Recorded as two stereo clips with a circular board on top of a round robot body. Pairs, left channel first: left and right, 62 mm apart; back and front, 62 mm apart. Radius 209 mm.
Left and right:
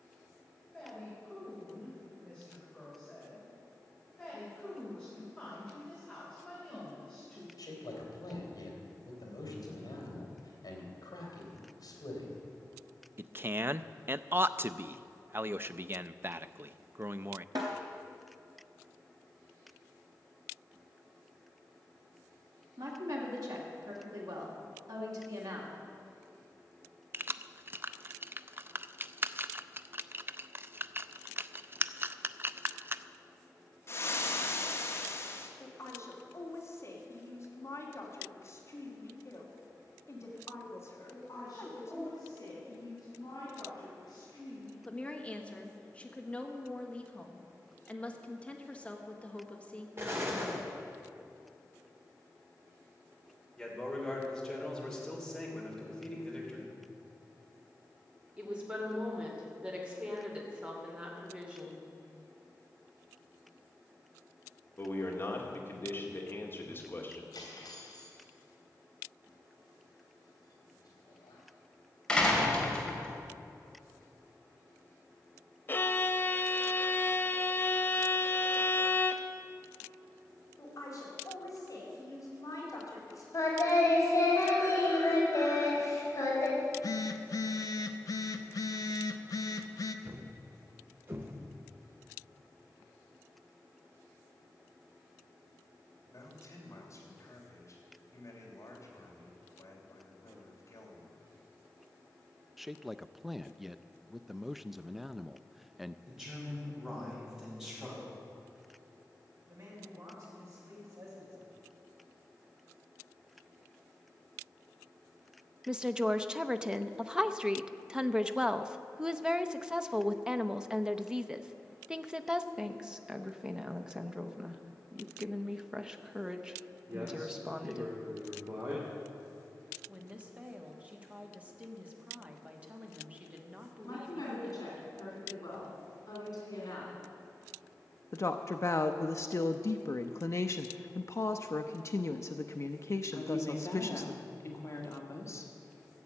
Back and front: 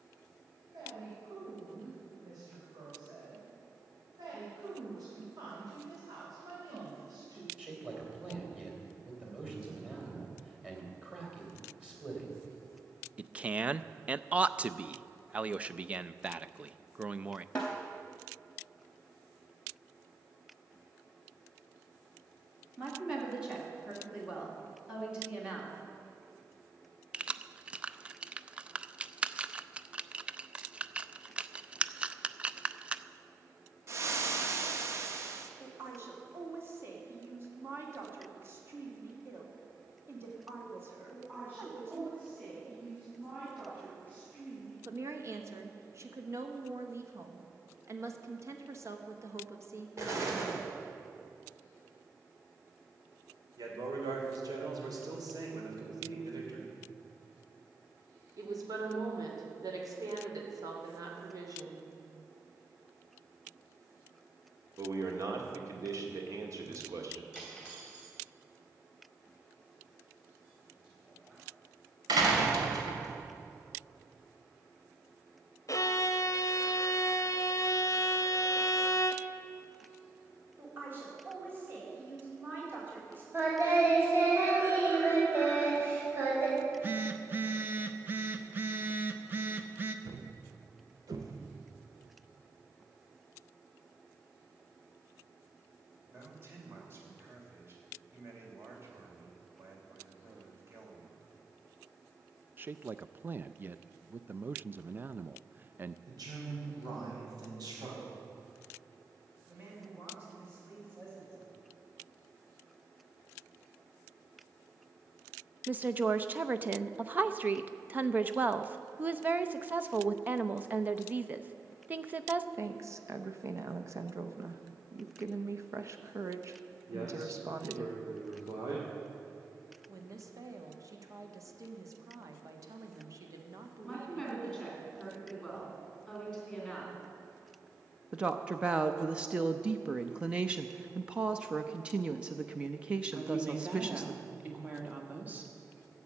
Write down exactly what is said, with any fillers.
Very good, Mister Crow said. Very clues we find in this house by gnomes. Shaped like a plant, yet with the motions of an animal, and cracking, splitting. It can and ought to be, Alyosha began emphatically, growing more... Mark remembered the check perfectly well, owing to the amount. But I shall always say he used my daughter extremely ill. And if I was her, I should always say he used my daughter extremely. But Mary answered she could no more leave home, and must content herself with the hope of seeing. Yet Beauregard and his generals were still sanguine of completing the victory. It was but a moment that expanded itself in that provision. But we are not in a condition to answer this question. About ten miles from Carthage, he met a large army led by the brother of Gelimer. Shaped like a plant, yet with the motions of an animal, and the German writhed and struggled. The man who walks in his sleep says it's a... Mister George Cheverton of High Street, Tunbridge Wells, who is very successful with animals and their diseases, thinks it best. Thanks, Agrafena Alexandrovna. You've given me fresh courage. Yes, he responded. He replied. When this failed, she tried to sting his pride by telling him she did not believe. Mike remembered the check perfectly well, owing to the amount. The doctor bowed with a still deeper inclination and paused for a continuance of the communication, thus auspiciously. Inquired Ambos.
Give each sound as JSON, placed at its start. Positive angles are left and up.
{"t": 0.7, "sound": "a woman speaking", "azimuth_deg": 10, "distance_m": 4.0}
{"t": 7.6, "sound": "a man speaking", "azimuth_deg": 75, "distance_m": 3.0}
{"t": 13.2, "sound": "a man speaking", "azimuth_deg": -60, "distance_m": 0.6}
{"t": 17.6, "sound": "a snare drum", "azimuth_deg": -110, "distance_m": 0.5}
{"t": 22.8, "sound": "a woman speaking", "azimuth_deg": -75, "distance_m": 2.5}
{"t": 27.1, "sound": "keys jangling", "azimuth_deg": -60, "distance_m": 0.6}
{"t": 33.9, "sound": "frying", "azimuth_deg": 45, "distance_m": 1.3}
{"t": 35.6, "sound": "a woman speaking", "azimuth_deg": 50, "distance_m": 2.5}
{"t": 41.1, "sound": "a woman speaking", "azimuth_deg": 60, "distance_m": 5.0}
{"t": 44.9, "sound": "a woman speaking", "azimuth_deg": 25, "distance_m": 1.7}
{"t": 50.0, "sound": "an explosion", "azimuth_deg": -40, "distance_m": 2.5}
{"t": 53.6, "sound": "a man speaking", "azimuth_deg": 5, "distance_m": 3.0}
{"t": 58.4, "sound": "a woman speaking", "azimuth_deg": -20, "distance_m": 2.5}
{"t": 64.8, "sound": "a man speaking", "azimuth_deg": 35, "distance_m": 1.9}
{"t": 67.3, "sound": "cutlery clinking", "azimuth_deg": 80, "distance_m": 3.0}
{"t": 72.1, "sound": "a door slam", "azimuth_deg": 10, "distance_m": 2.5}
{"t": 75.7, "sound": "a violin", "azimuth_deg": 145, "distance_m": 0.7}
{"t": 80.6, "sound": "a woman speaking", "azimuth_deg": 55, "distance_m": 5.0}
{"t": 83.3, "sound": "singing", "azimuth_deg": 50, "distance_m": 4.0}
{"t": 86.6, "sound": "a phone buzzing", "azimuth_deg": 60, "distance_m": 0.5}
{"t": 90.0, "sound": "a thud", "azimuth_deg": -30, "distance_m": 0.7}
{"t": 96.1, "sound": "a man speaking", "azimuth_deg": 50, "distance_m": 3.0}
{"t": 102.6, "sound": "a man speaking", "azimuth_deg": -5, "distance_m": 0.5}
{"t": 106.1, "sound": "a man speaking", "azimuth_deg": -10, "distance_m": 5.0}
{"t": 109.5, "sound": "a man speaking", "azimuth_deg": -55, "distance_m": 5.5}
{"t": 115.7, "sound": "a woman speaking", "azimuth_deg": -25, "distance_m": 0.8}
{"t": 122.6, "sound": "a woman speaking", "azimuth_deg": -15, "distance_m": 1.2}
{"t": 126.9, "sound": "a man speaking", "azimuth_deg": -30, "distance_m": 2.5}
{"t": 129.9, "sound": "a woman speaking", "azimuth_deg": -25, "distance_m": 1.6}
{"t": 133.8, "sound": "a woman speaking", "azimuth_deg": 85, "distance_m": 3.0}
{"t": 138.1, "sound": "a woman speaking", "azimuth_deg": 70, "distance_m": 0.7}
{"t": 143.1, "sound": "a woman speaking", "azimuth_deg": 60, "distance_m": 2.0}